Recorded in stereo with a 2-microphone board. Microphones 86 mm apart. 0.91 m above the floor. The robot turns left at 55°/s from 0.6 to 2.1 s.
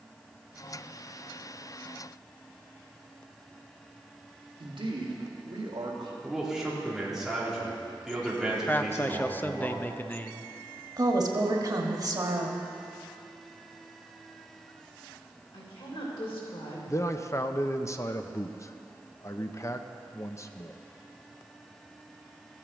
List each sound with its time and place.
4.6 s a man speaking: 75° right (ahead or behind), 2.5 m
6.2 s a man speaking: 5° right (ahead or behind), 2.5 m
8.7 s a man speaking: 20° left (ahead or behind), 0.5 m
11.0 s a woman speaking: 45° right (ahead or behind), 1.4 m
15.5 s a woman speaking: 85° left, 3.5 m
16.9 s a man speaking: 35° left (ahead or behind), 0.6 m